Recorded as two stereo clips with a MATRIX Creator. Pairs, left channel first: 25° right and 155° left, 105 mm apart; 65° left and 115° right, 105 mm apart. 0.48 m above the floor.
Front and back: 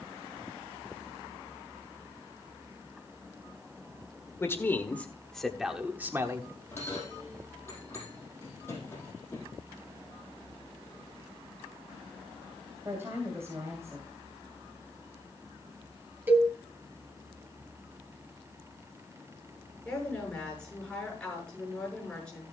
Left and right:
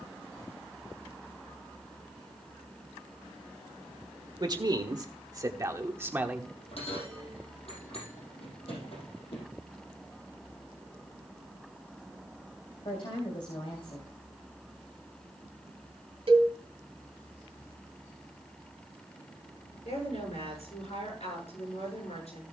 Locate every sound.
4.4 s a man speaking: 80° right, 1.6 m; by 6.4 s straight behind, 1.2 m
6.5 s a bell: 50° left, 5 m
12.8 s a woman speaking: 95° left, 3 m
16.3 s a cowbell: 135° right, 2.5 m
19.9 s a woman speaking: 60° left, 7 m